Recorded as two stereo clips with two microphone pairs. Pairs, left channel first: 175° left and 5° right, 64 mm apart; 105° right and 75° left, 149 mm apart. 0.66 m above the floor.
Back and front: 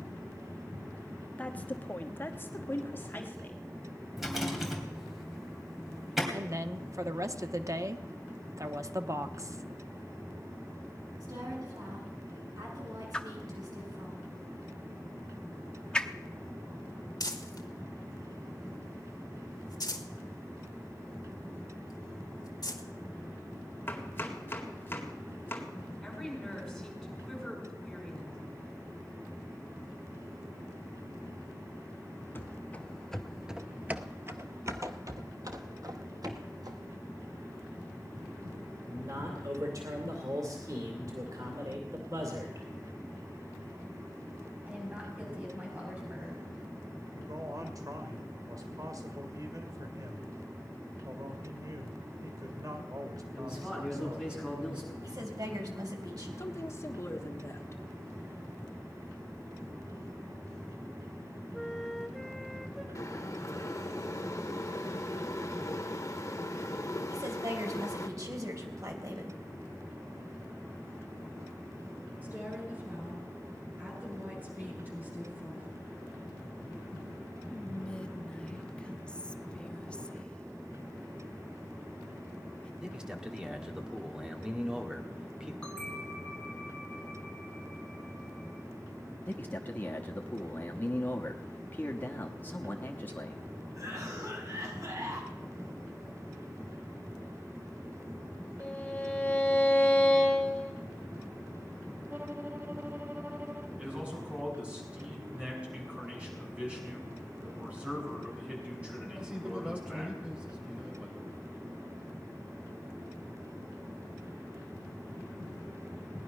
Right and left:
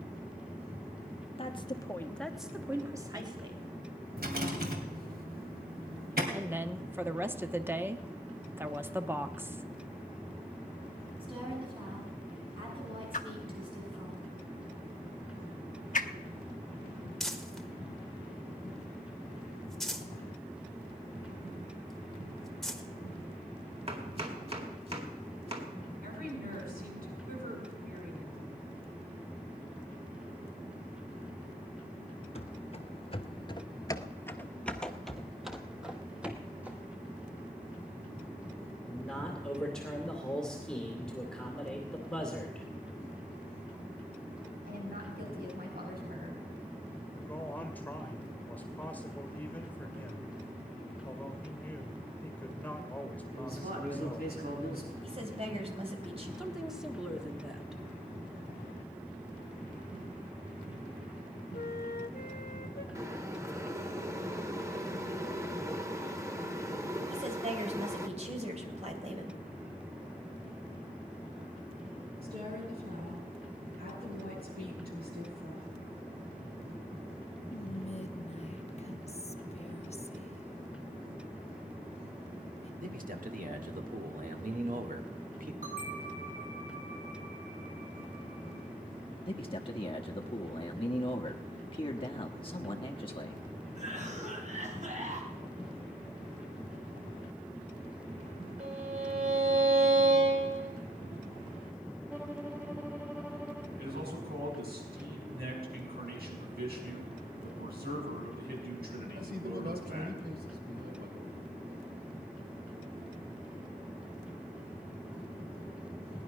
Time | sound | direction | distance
1.4 | a woman speaking | 125° right | 1.1 m
4.2 | a rattle | 85° left | 2.5 m
6.3 | a woman speaking | straight ahead | 0.8 m
11.2 | a woman speaking | 15° left | 6.5 m
13.1 | a whoosh | 110° right | 0.8 m
17.2 | crumpling | 165° left | 1.3 m
23.9 | chopping | 120° left | 2 m
26.0 | a woman speaking | 90° left | 6 m
32.4 | running footsteps | 140° right | 0.9 m
38.9 | a man speaking | 25° right | 2.5 m
44.7 | a woman speaking | 65° left | 5.5 m
47.2 | a man speaking | 30° right | 2.0 m
53.3 | a man speaking | 75° left | 7 m
55.0 | a woman speaking | 20° left | 3 m
56.4 | a woman speaking | 160° left | 1.4 m
61.5 | a flute | 95° right | 1.0 m
63.0 | boiling | 145° left | 1.3 m
67.1 | a woman speaking | 25° left | 3 m
72.2 | a woman speaking | 60° left | 9 m
77.5 | whispering | 120° right | 0.8 m
82.8 | a man speaking | 75° left | 1.7 m
85.6 | a bell | 105° left | 2.5 m
89.3 | a man speaking | 140° right | 1.0 m
93.8 | a cough | 30° left | 4.5 m
98.6 | a violin | 110° left | 3 m
102.1 | a violin | straight ahead | 1.1 m
103.8 | a man speaking | 70° left | 6 m
109.2 | a man speaking | 75° left | 3.5 m